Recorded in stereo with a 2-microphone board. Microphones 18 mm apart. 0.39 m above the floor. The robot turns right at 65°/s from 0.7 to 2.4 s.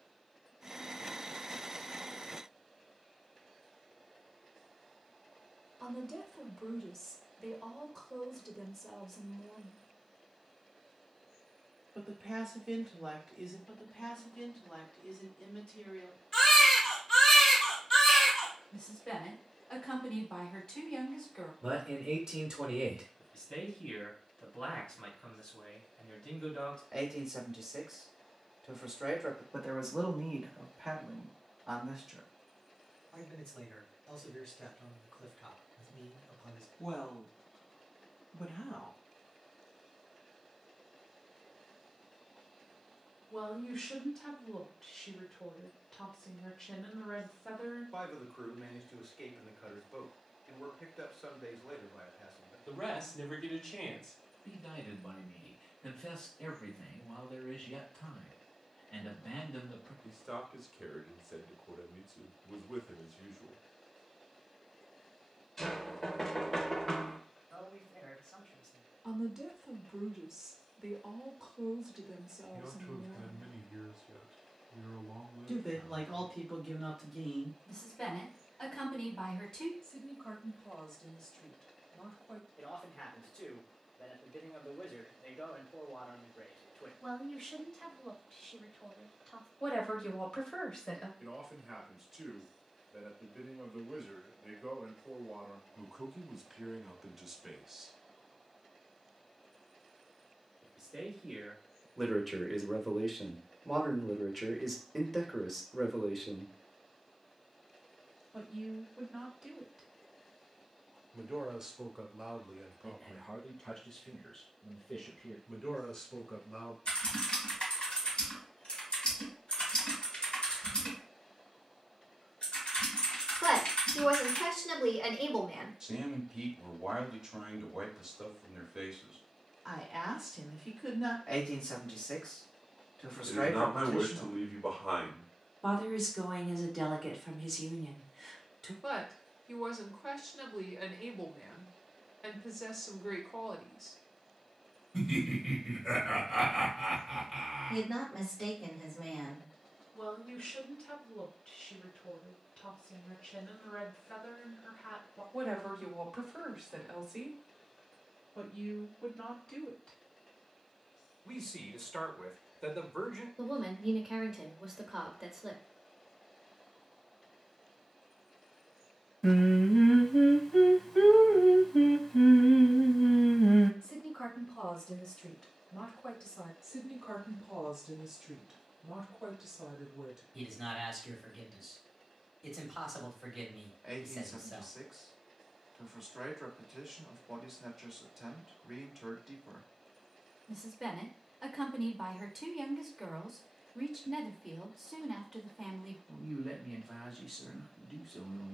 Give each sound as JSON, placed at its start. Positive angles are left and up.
{"t": 5.8, "sound": "a woman speaking", "side_deg": 15, "distance_m": 0.8}
{"t": 11.9, "sound": "a woman speaking", "side_deg": -15, "distance_m": 1.0}
{"t": 13.7, "sound": "a woman speaking", "side_deg": 70, "distance_m": 2.0}
{"t": 16.3, "sound": "a baby crying", "side_deg": 30, "distance_m": 1.2}
{"t": 18.7, "sound": "a woman speaking", "side_deg": 45, "distance_m": 1.8}
{"t": 21.6, "sound": "a man speaking", "side_deg": -25, "distance_m": 0.9}
{"t": 23.2, "sound": "a man speaking", "side_deg": 60, "distance_m": 2.5}
{"t": 26.9, "sound": "a man speaking", "side_deg": -20, "distance_m": 1.0}
{"t": 29.5, "sound": "a man speaking", "side_deg": 0, "distance_m": 0.9}
{"t": 33.1, "sound": "a man speaking", "side_deg": 60, "distance_m": 2.0}
{"t": 36.8, "sound": "a woman speaking", "side_deg": 55, "distance_m": 1.7}
{"t": 43.3, "sound": "a woman speaking", "side_deg": 20, "distance_m": 1.1}
{"t": 47.9, "sound": "a man speaking", "side_deg": 20, "distance_m": 1.0}
{"t": 52.7, "sound": "a man speaking", "side_deg": 35, "distance_m": 1.3}
{"t": 54.4, "sound": "a man speaking", "side_deg": 40, "distance_m": 1.7}
{"t": 60.0, "sound": "a man speaking", "side_deg": 0, "distance_m": 0.8}
{"t": 65.6, "sound": "knocking", "side_deg": 25, "distance_m": 0.6}
{"t": 67.5, "sound": "a man speaking", "side_deg": 40, "distance_m": 2.5}
{"t": 69.0, "sound": "a woman speaking", "side_deg": -20, "distance_m": 0.8}
{"t": 72.5, "sound": "a man speaking", "side_deg": -35, "distance_m": 1.2}
{"t": 75.5, "sound": "a man speaking", "side_deg": 0, "distance_m": 1.0}
{"t": 77.7, "sound": "a woman speaking", "side_deg": 40, "distance_m": 1.8}
{"t": 79.8, "sound": "a woman speaking", "side_deg": 40, "distance_m": 1.3}
{"t": 82.6, "sound": "a man speaking", "side_deg": 40, "distance_m": 1.3}
{"t": 87.0, "sound": "a woman speaking", "side_deg": 45, "distance_m": 2.0}
{"t": 89.6, "sound": "a woman speaking", "side_deg": 50, "distance_m": 1.5}
{"t": 91.2, "sound": "a man speaking", "side_deg": -5, "distance_m": 1.2}
{"t": 95.8, "sound": "a man speaking", "side_deg": 0, "distance_m": 1.0}
{"t": 100.6, "sound": "a man speaking", "side_deg": -15, "distance_m": 1.0}
{"t": 102.0, "sound": "a man speaking", "side_deg": 10, "distance_m": 0.8}
{"t": 108.3, "sound": "a woman speaking", "side_deg": -5, "distance_m": 1.0}
{"t": 111.1, "sound": "a man speaking", "side_deg": -25, "distance_m": 0.9}
{"t": 112.8, "sound": "a man speaking", "side_deg": 30, "distance_m": 1.1}
{"t": 115.5, "sound": "a man speaking", "side_deg": 25, "distance_m": 1.1}
{"t": 116.8, "sound": "typing on a keyboard", "side_deg": 70, "distance_m": 1.8}
{"t": 123.4, "sound": "a woman speaking", "side_deg": 25, "distance_m": 0.9}
{"t": 125.8, "sound": "a man speaking", "side_deg": -30, "distance_m": 1.2}
{"t": 129.7, "sound": "a woman speaking", "side_deg": -15, "distance_m": 1.2}
{"t": 131.3, "sound": "a man speaking", "side_deg": 50, "distance_m": 1.9}
{"t": 133.2, "sound": "a man speaking", "side_deg": 20, "distance_m": 1.7}
{"t": 135.6, "sound": "a woman speaking", "side_deg": 10, "distance_m": 1.2}
{"t": 138.8, "sound": "a woman speaking", "side_deg": 15, "distance_m": 0.8}
{"t": 144.9, "sound": "laughter", "side_deg": 20, "distance_m": 2.0}
{"t": 147.7, "sound": "a woman speaking", "side_deg": 30, "distance_m": 1.6}
{"t": 149.9, "sound": "a woman speaking", "side_deg": 60, "distance_m": 2.5}
{"t": 155.3, "sound": "a woman speaking", "side_deg": -10, "distance_m": 1.7}
{"t": 158.3, "sound": "a woman speaking", "side_deg": 50, "distance_m": 1.9}
{"t": 161.2, "sound": "a man speaking", "side_deg": 25, "distance_m": 0.8}
{"t": 163.4, "sound": "a woman speaking", "side_deg": -15, "distance_m": 0.8}
{"t": 169.2, "sound": "singing", "side_deg": 15, "distance_m": 0.5}
{"t": 173.8, "sound": "a woman speaking", "side_deg": 50, "distance_m": 1.4}
{"t": 176.6, "sound": "a woman speaking", "side_deg": -20, "distance_m": 1.4}
{"t": 180.3, "sound": "a man speaking", "side_deg": 5, "distance_m": 1.6}
{"t": 183.8, "sound": "a man speaking", "side_deg": -5, "distance_m": 1.0}
{"t": 190.5, "sound": "a woman speaking", "side_deg": -5, "distance_m": 0.8}
{"t": 196.1, "sound": "a man speaking", "side_deg": 0, "distance_m": 1.1}